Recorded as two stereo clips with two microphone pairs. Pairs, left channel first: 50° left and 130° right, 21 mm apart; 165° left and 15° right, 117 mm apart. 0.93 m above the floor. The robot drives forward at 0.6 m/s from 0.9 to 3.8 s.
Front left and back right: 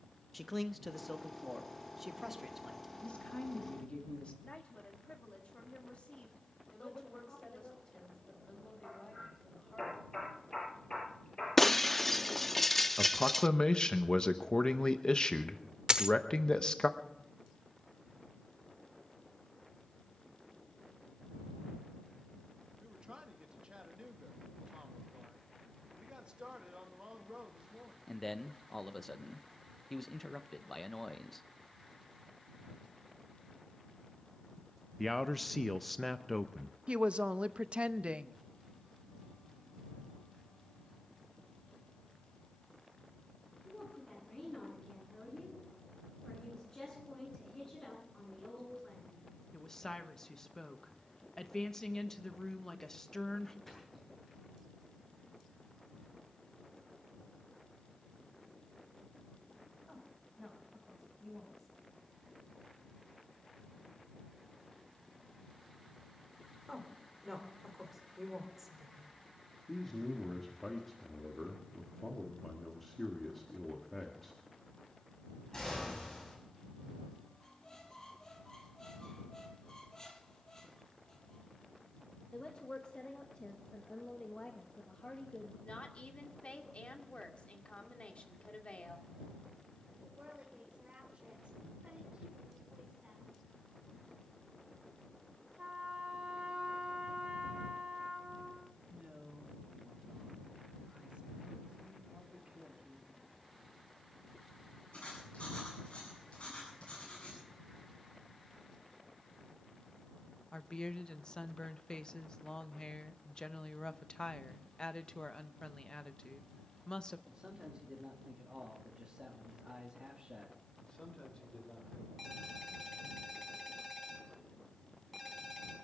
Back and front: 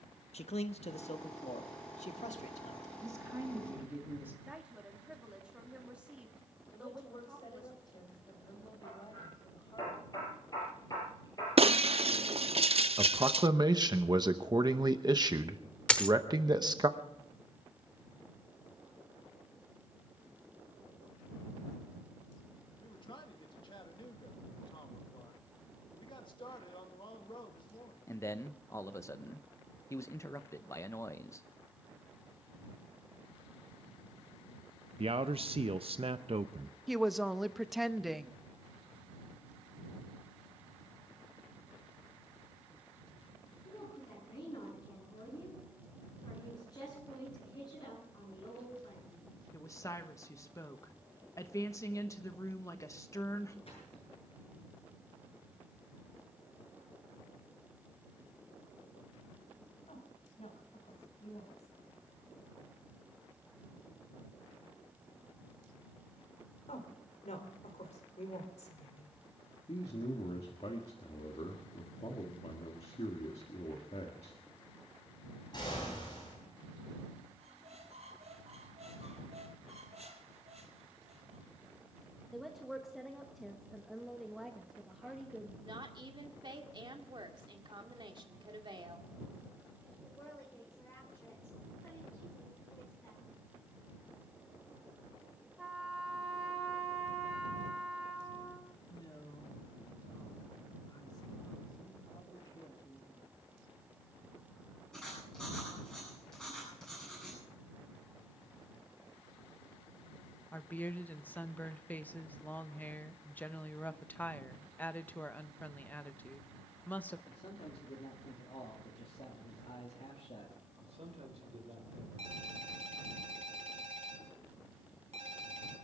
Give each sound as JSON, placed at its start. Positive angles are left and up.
{"t": 0.3, "sound": "a man speaking", "azimuth_deg": 145, "distance_m": 1.0}
{"t": 3.0, "sound": "a woman speaking", "azimuth_deg": 45, "distance_m": 2.5}
{"t": 4.4, "sound": "a woman speaking", "azimuth_deg": 65, "distance_m": 2.5}
{"t": 6.7, "sound": "a woman speaking", "azimuth_deg": 115, "distance_m": 4.0}
{"t": 8.8, "sound": "hammering", "azimuth_deg": 110, "distance_m": 8.0}
{"t": 11.6, "sound": "breaking glass", "azimuth_deg": -25, "distance_m": 0.5}
{"t": 13.0, "sound": "a man speaking", "azimuth_deg": 20, "distance_m": 0.9}
{"t": 15.9, "sound": "a dropped coin", "azimuth_deg": -115, "distance_m": 0.7}
{"t": 22.8, "sound": "a man speaking", "azimuth_deg": -155, "distance_m": 1.7}
{"t": 28.1, "sound": "a man speaking", "azimuth_deg": 120, "distance_m": 0.6}
{"t": 35.0, "sound": "a man speaking", "azimuth_deg": -35, "distance_m": 0.5}
{"t": 36.9, "sound": "a woman speaking", "azimuth_deg": -100, "distance_m": 0.6}
{"t": 43.6, "sound": "a woman speaking", "azimuth_deg": 110, "distance_m": 9.0}
{"t": 49.5, "sound": "a woman speaking", "azimuth_deg": 110, "distance_m": 1.1}
{"t": 53.6, "sound": "a splash", "azimuth_deg": 130, "distance_m": 9.0}
{"t": 59.9, "sound": "a woman speaking", "azimuth_deg": 140, "distance_m": 5.5}
{"t": 66.7, "sound": "a woman speaking", "azimuth_deg": 155, "distance_m": 3.0}
{"t": 69.7, "sound": "a man speaking", "azimuth_deg": 135, "distance_m": 1.7}
{"t": 75.5, "sound": "an explosion", "azimuth_deg": 115, "distance_m": 6.5}
{"t": 77.4, "sound": "a squeak", "azimuth_deg": -5, "distance_m": 2.0}
{"t": 82.3, "sound": "a woman speaking", "azimuth_deg": 75, "distance_m": 1.3}
{"t": 85.6, "sound": "a woman speaking", "azimuth_deg": 35, "distance_m": 2.0}
{"t": 90.0, "sound": "a woman speaking", "azimuth_deg": -125, "distance_m": 2.5}
{"t": 95.6, "sound": "a trumpet", "azimuth_deg": -100, "distance_m": 3.5}
{"t": 98.9, "sound": "a man speaking", "azimuth_deg": -145, "distance_m": 3.0}
{"t": 104.9, "sound": "writing", "azimuth_deg": 80, "distance_m": 9.0}
{"t": 110.5, "sound": "a woman speaking", "azimuth_deg": 90, "distance_m": 0.7}
{"t": 117.3, "sound": "a man speaking", "azimuth_deg": -170, "distance_m": 2.0}
{"t": 120.8, "sound": "a man speaking", "azimuth_deg": 10, "distance_m": 4.0}
{"t": 122.2, "sound": "a ringtone", "azimuth_deg": -35, "distance_m": 3.5}